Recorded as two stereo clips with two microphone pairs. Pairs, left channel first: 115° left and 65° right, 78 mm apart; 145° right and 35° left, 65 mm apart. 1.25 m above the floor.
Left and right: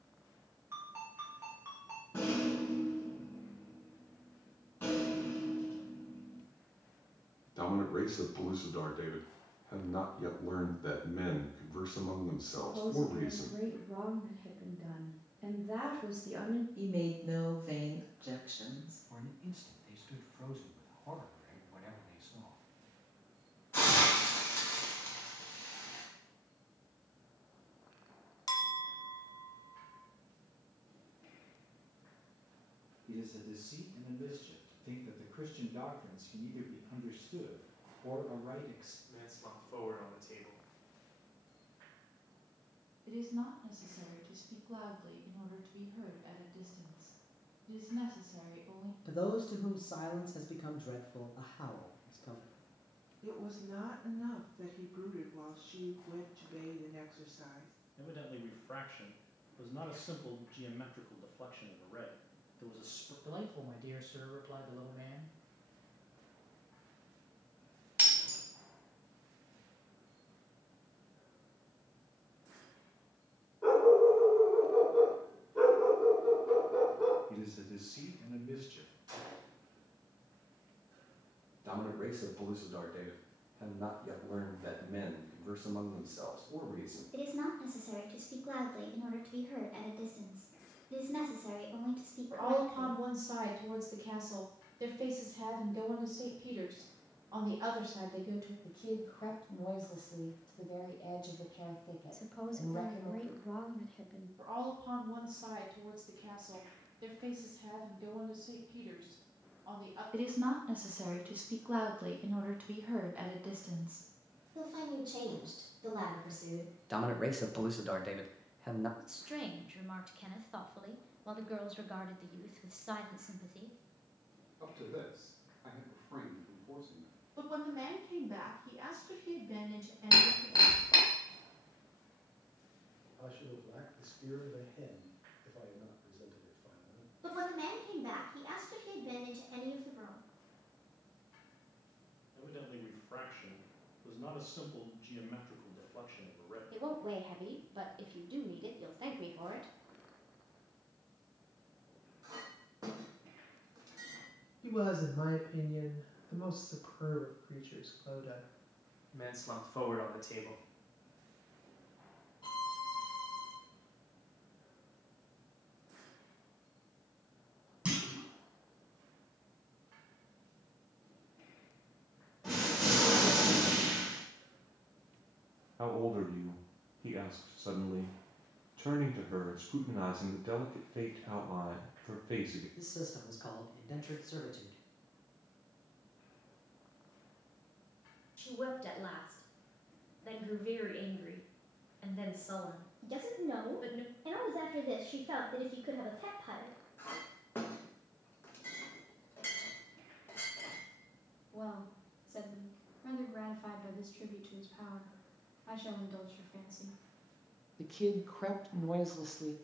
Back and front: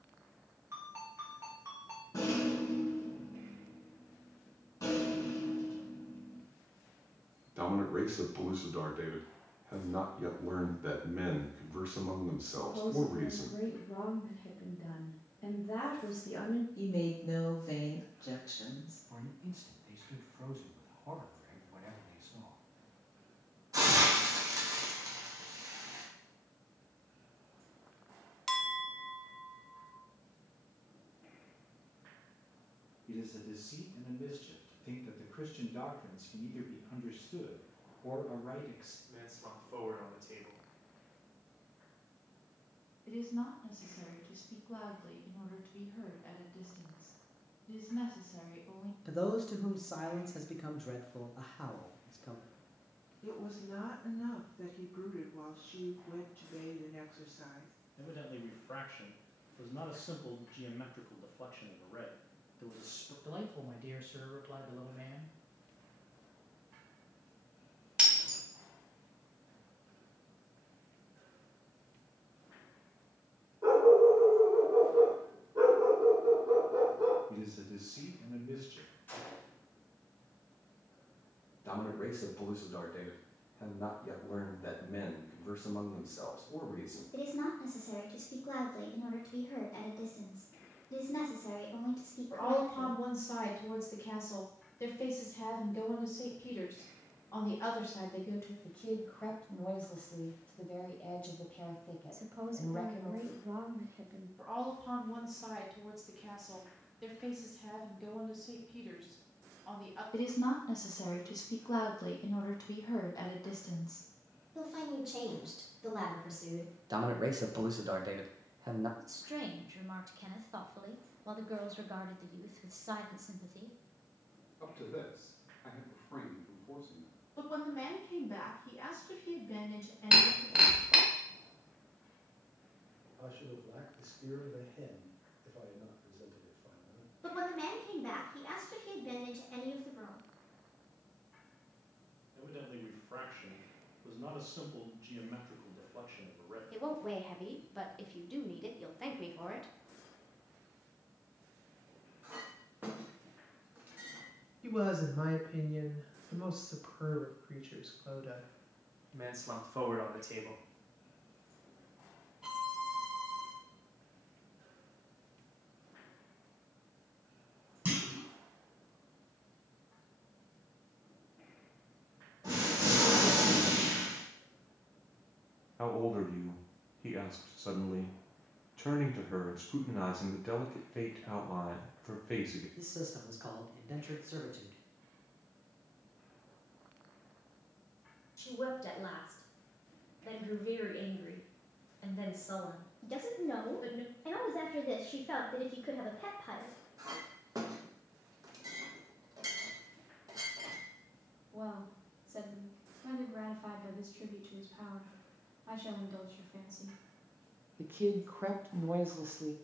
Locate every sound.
0.7 s a ringtone: 10° right, 1.3 m
2.1 s a rattle: straight behind, 1.0 m
7.6 s a man speaking: 90° left, 0.9 m
12.5 s a woman speaking: 130° right, 0.9 m
16.8 s a woman speaking: 125° right, 1.8 m
19.1 s a man speaking: 25° left, 3 m
23.7 s a hiss: 55° left, 1.0 m
28.5 s a clink: 130° left, 0.5 m
33.1 s a man speaking: 70° right, 1.4 m
39.1 s a man speaking: 65° left, 1.6 m
43.1 s a woman speaking: 80° right, 1.5 m
49.0 s a man speaking: 130° left, 0.5 m
53.2 s a woman speaking: 90° right, 1.3 m
58.0 s a man speaking: straight behind, 0.7 m
63.2 s a man speaking: 25° right, 1.3 m
68.0 s breaking glass: 25° right, 1.0 m
73.6 s a dog barking: 25° left, 1.6 m
77.3 s a man speaking: 20° left, 1.3 m
79.1 s a gunshot: 85° right, 2.5 m
81.6 s a man speaking: 105° right, 1.4 m
87.1 s a woman speaking: 135° right, 1.9 m
92.3 s a woman speaking: 100° right, 1.6 m
98.6 s a woman speaking: 145° left, 0.9 m
102.1 s a woman speaking: 35° left, 0.6 m
104.4 s a woman speaking: 50° right, 1.5 m
110.1 s a woman speaking: 130° right, 1.0 m
114.5 s a woman speaking: 45° right, 1.7 m
116.9 s a man speaking: 25° left, 0.7 m
119.0 s a woman speaking: 15° left, 0.7 m
124.6 s a man speaking: 90° right, 1.9 m
127.4 s a woman speaking: 105° right, 1.8 m
130.1 s breaking glass: 105° left, 1.0 m
133.2 s a man speaking: 10° left, 2.5 m
137.2 s a woman speaking: 75° right, 1.7 m
142.3 s a man speaking: 65° left, 1.3 m
146.7 s a woman speaking: 55° right, 0.7 m
152.2 s a clink: 25° right, 1.1 m
154.6 s a woman speaking: 110° left, 1.0 m
159.1 s a man speaking: 75° left, 1.0 m
162.4 s a violin: 110° left, 0.7 m
167.8 s a clunk: straight ahead, 1.4 m
172.4 s an explosion: 30° left, 2.5 m
175.8 s a man speaking: 60° right, 0.7 m
182.8 s a man speaking: 85° left, 1.0 m
188.4 s a woman speaking: 170° right, 1.2 m
193.0 s a woman speaking: 75° right, 0.6 m
197.0 s a clink: 55° left, 0.8 m
201.5 s a woman speaking: 45° left, 2.5 m
207.8 s a woman speaking: 30° left, 0.6 m